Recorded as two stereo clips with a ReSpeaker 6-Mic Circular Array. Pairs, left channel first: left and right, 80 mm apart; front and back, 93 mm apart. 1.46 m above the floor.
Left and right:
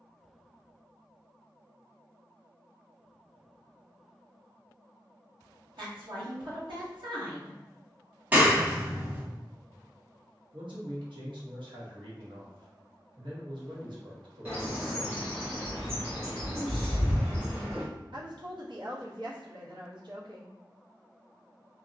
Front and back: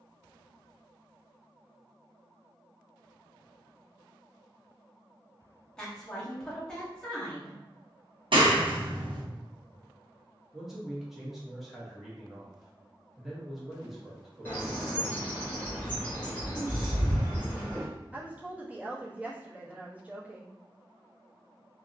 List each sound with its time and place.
5.8 s a woman speaking: 85° right, 0.9 m
8.3 s a clap: 160° right, 0.7 m
10.5 s a man speaking: 95° right, 0.8 m
14.4 s a bird: 50° right, 1.3 m
18.1 s a woman speaking: 105° right, 0.7 m